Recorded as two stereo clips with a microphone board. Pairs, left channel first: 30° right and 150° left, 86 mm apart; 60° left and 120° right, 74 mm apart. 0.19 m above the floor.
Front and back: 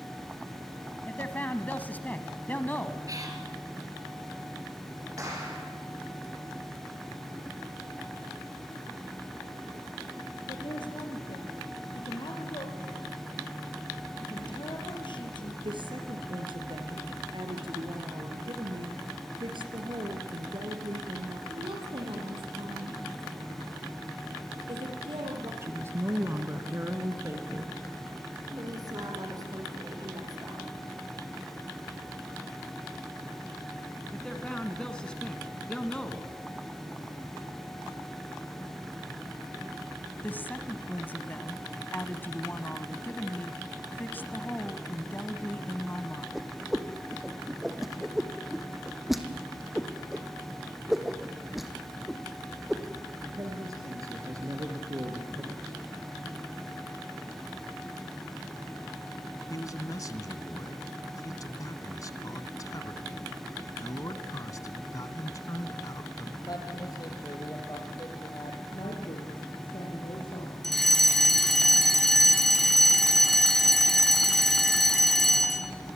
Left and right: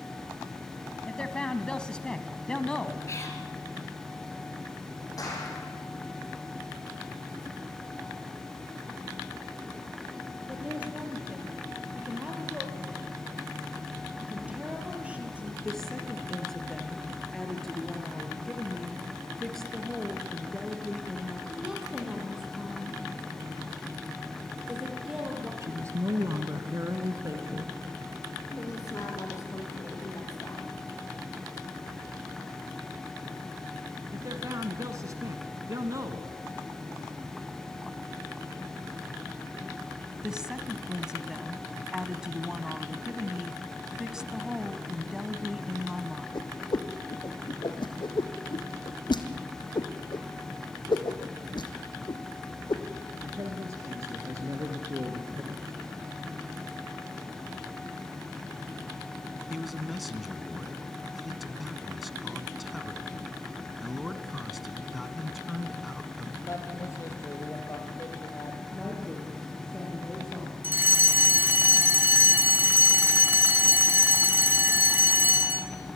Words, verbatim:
If they're found, they'll suspect. They'll know. The second incident added to the one I was giving you fixed the hole indelibly in my If it failed, she was no longer thoroughly faithful. Maybe smile on his way to the next time. If they're found, they'll suspect. They'll know. The second incident added to the one already given me fixed the hole indelibly in my mind. Intelligence has never before been perfect. He was a messenger boy sent to Catalyst called Tabernacle, and Lord Constant got him turned out of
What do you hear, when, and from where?
1.1 s a man speaking: straight ahead, 1.1 m
3.1 s whispering: 105° left, 4 m
5.2 s a clap: 100° left, 9 m
10.5 s a woman speaking: 50° right, 4 m
15.6 s a woman speaking: 145° left, 4 m
21.5 s a woman speaking: 160° left, 7 m
25.6 s a woman speaking: 160° right, 2.5 m
28.5 s a woman speaking: 105° left, 8 m
34.1 s a man speaking: 105° right, 1.4 m
40.2 s a woman speaking: 55° right, 1.1 m
46.4 s a whoosh: 60° left, 2 m
53.2 s a man speaking: 165° right, 3 m
59.5 s a man speaking: 35° right, 1.5 m
66.5 s a man speaking: 10° left, 5 m
68.7 s a woman speaking: 20° right, 5 m
70.6 s a fire alarm: 115° right, 2 m